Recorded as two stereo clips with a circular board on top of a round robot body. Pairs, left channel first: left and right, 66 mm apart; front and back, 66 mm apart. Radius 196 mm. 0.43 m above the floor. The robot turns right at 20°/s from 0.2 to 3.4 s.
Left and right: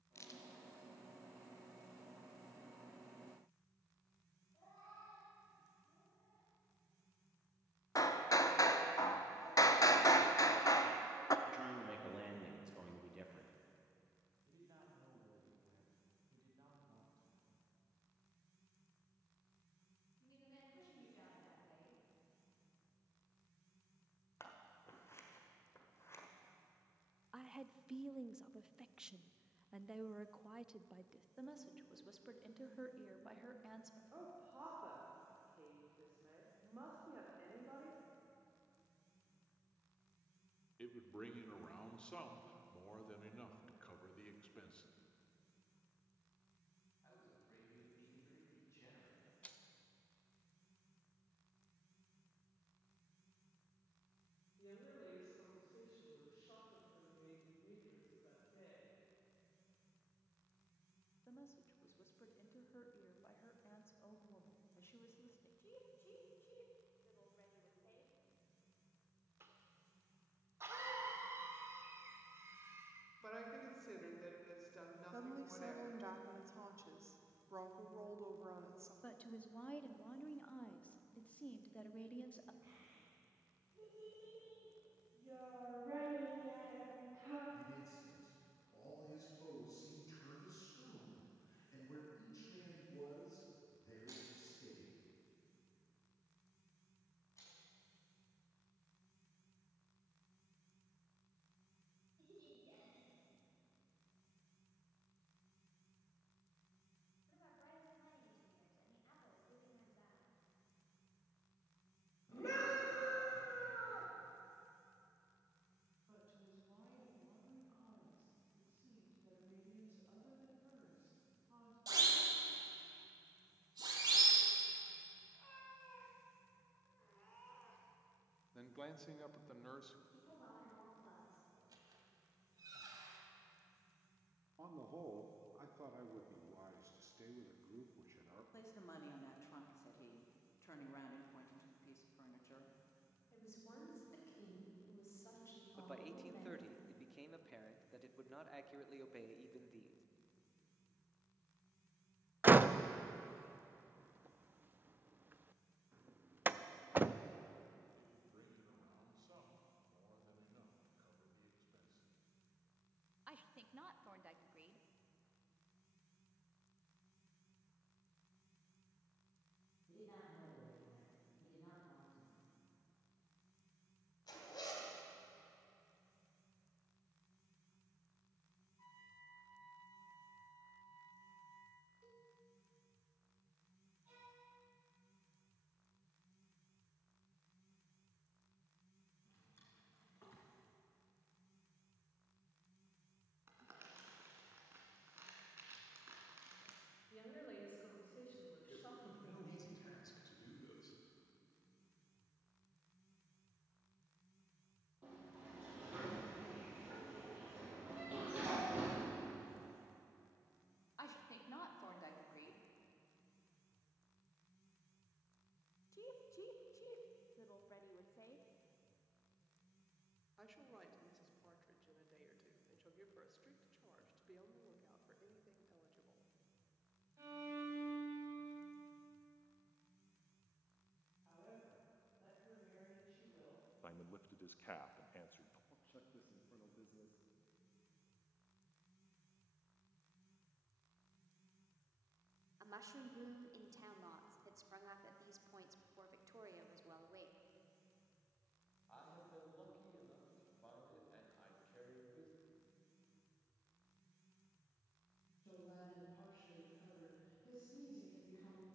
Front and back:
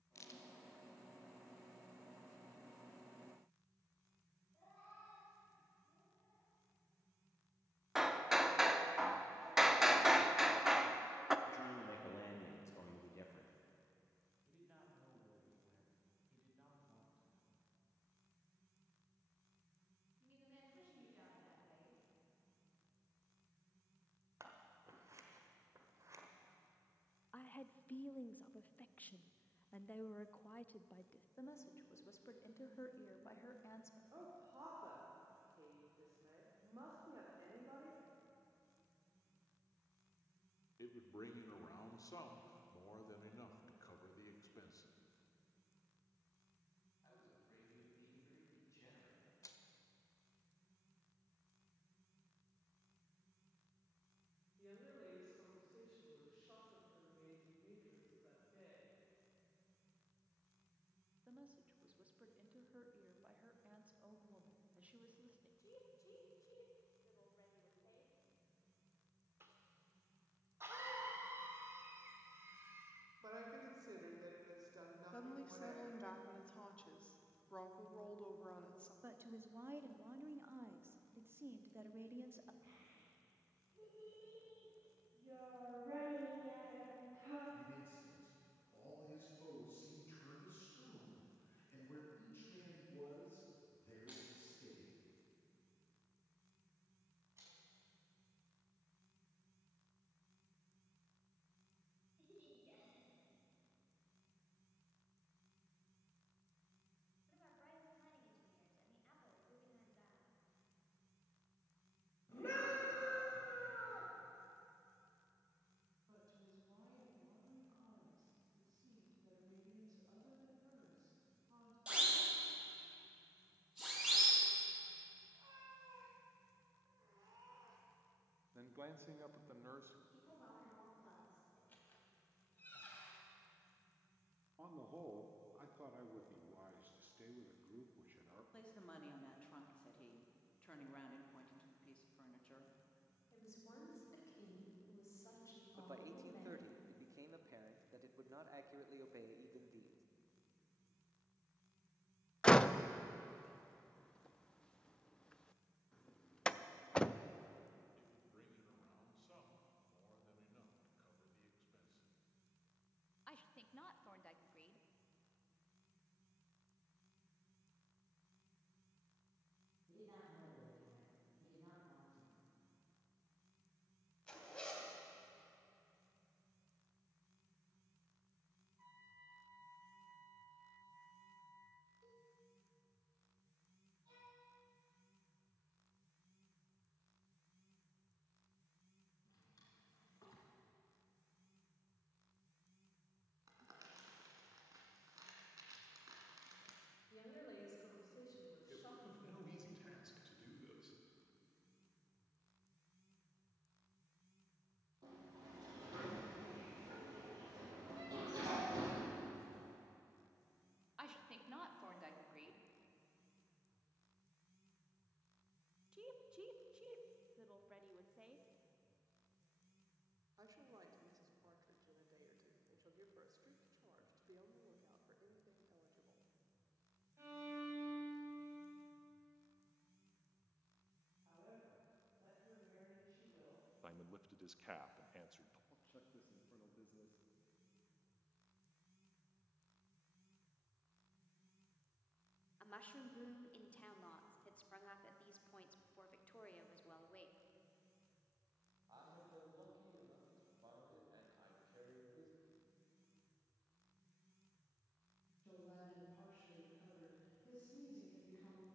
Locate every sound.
0.1 s a crack: 45° left, 1.0 m; by 0.4 s 50° left, 1.0 m
4.5 s a cat meowing: 70° left, 7.5 m
8.0 s hammering: 100° left, 1.0 m
11.5 s a man speaking: 15° right, 1.7 m
14.4 s a man speaking: 110° right, 4 m
20.2 s a woman speaking: 115° left, 6.5 m
24.4 s scissors: 140° left, 1.5 m
27.3 s a woman speaking: 20° right, 0.7 m
31.4 s a woman speaking: 5° right, 1.6 m
34.1 s a woman speaking: 150° right, 2 m
40.8 s a man speaking: 15° left, 1.6 m
47.0 s a man speaking: 45° left, 4.5 m
49.4 s a man speaking: 25° left, 1.2 m
54.6 s a woman speaking: 90° left, 3.5 m
61.3 s a woman speaking: 120° left, 1.7 m
65.6 s a woman speaking: 35° left, 3 m
69.4 s a cough: 135° right, 2.5 m
73.2 s a woman speaking: 175° left, 2.5 m
75.1 s a woman speaking: 65° right, 1.7 m
79.0 s a woman speaking: 150° left, 1.3 m
82.6 s a child speaking: 145° right, 4.5 m
87.5 s a man speaking: 60° left, 6 m
94.1 s a man speaking: 115° right, 2.5 m
97.4 s a man speaking: 135° left, 6 m
102.2 s a woman speaking: 115° right, 4 m
107.3 s a woman speaking: 75° left, 4 m
112.3 s a scream: 55° left, 4.5 m
116.1 s a woman speaking: 155° right, 5.5 m
121.9 s a siren: 105° right, 3.5 m; by 124.5 s 95° right, 6 m
125.3 s a cat meowing: 160° left, 2.5 m
128.5 s a man speaking: 170° left, 1.2 m
130.1 s a woman speaking: 70° left, 7 m
131.6 s a squeak: 65° right, 1.8 m
134.6 s a man speaking: 120° right, 1.2 m
138.5 s a woman speaking: 65° left, 1.7 m
143.3 s a woman speaking: 45° left, 4 m
145.8 s a man speaking: straight behind, 1.2 m
152.4 s a door slam: 65° right, 0.7 m
158.0 s a man speaking: 85° right, 2.5 m
163.3 s a woman speaking: 50° right, 1.2 m
169.9 s a man speaking: 140° left, 4.5 m
174.3 s a zipper: 75° left, 2.5 m
178.8 s a trumpet: 110° left, 6 m
182.0 s a cowbell: 160° right, 3 m
184.1 s a violin: 155° right, 7.5 m
189.2 s a drawer: 35° left, 2.5 m
193.5 s crumpling: 145° right, 1.9 m
197.1 s a woman speaking: 25° left, 3.5 m
198.7 s a man speaking: 100° left, 3 m
205.0 s a sliding door: 160° right, 6 m
211.0 s a woman speaking: 105° left, 1.9 m
215.9 s a woman speaking: 105° left, 1.1 m
220.4 s a woman speaking: 175° right, 1.8 m
227.2 s a violin: 130° right, 4 m
231.2 s a woman speaking: 175° right, 5.5 m
233.8 s a man speaking: 105° left, 0.8 m
235.7 s a man speaking: 45° left, 1.5 m
242.6 s a woman speaking: 65° right, 1.4 m
248.9 s a man speaking: 165° left, 3.5 m
255.4 s a woman speaking: 70° left, 5 m